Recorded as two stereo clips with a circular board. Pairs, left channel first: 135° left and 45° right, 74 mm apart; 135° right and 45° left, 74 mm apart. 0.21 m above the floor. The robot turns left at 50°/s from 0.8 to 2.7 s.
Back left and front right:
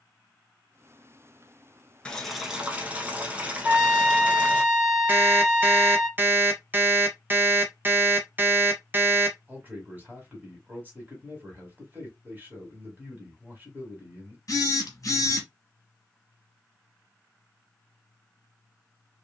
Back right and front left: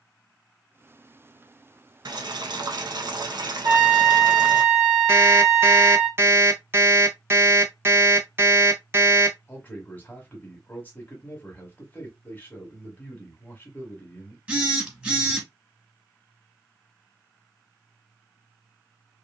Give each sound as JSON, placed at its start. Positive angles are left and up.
{"t": 2.0, "sound": "boiling", "azimuth_deg": 60, "distance_m": 0.7}
{"t": 3.6, "sound": "a trumpet", "azimuth_deg": 10, "distance_m": 1.9}
{"t": 5.1, "sound": "an alarm clock", "azimuth_deg": 5, "distance_m": 1.0}
{"t": 9.5, "sound": "a man speaking", "azimuth_deg": -85, "distance_m": 1.2}
{"t": 14.5, "sound": "a phone buzzing", "azimuth_deg": 115, "distance_m": 1.1}